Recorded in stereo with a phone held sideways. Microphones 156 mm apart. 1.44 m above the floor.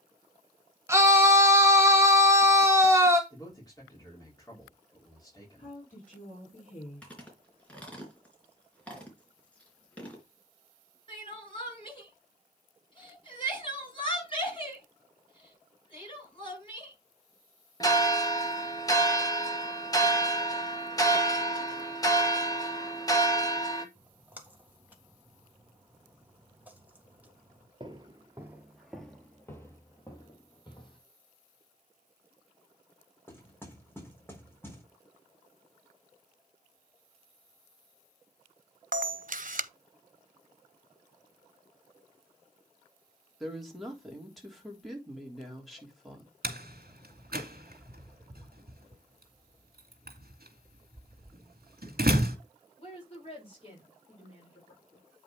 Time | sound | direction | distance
0.9 | a scream | 15° right (ahead or behind) | 1.4 m
3.3 | a man speaking | 25° left (ahead or behind) | 4.5 m
5.6 | a woman speaking | 60° left (ahead or behind) | 5 m
7.0 | chewing | 10° left (ahead or behind) | 3.5 m
11.1 | crying | 35° left (ahead or behind) | 7 m
17.8 | a bell | 25° left (ahead or behind) | 1.9 m
23.9 | a splash | 10° right (ahead or behind) | 1.6 m
27.8 | footsteps | 30° right (ahead or behind) | 1.7 m
33.3 | knocking | 15° left (ahead or behind) | 4 m
38.9 | a camera shutter | 60° right (ahead or behind) | 0.7 m
43.4 | a woman speaking | centre (ahead or behind) | 3.5 m
46.4 | a door slam | 75° right (ahead or behind) | 2.5 m
52.8 | a woman speaking | 40° left (ahead or behind) | 6 m